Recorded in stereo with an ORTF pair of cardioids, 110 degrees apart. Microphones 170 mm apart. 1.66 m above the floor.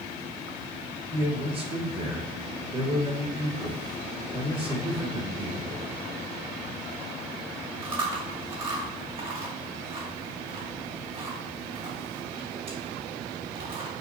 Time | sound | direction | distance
1.1 | a man speaking | 30° right | 2 m
7.8 | chewing | 30° right | 2.5 m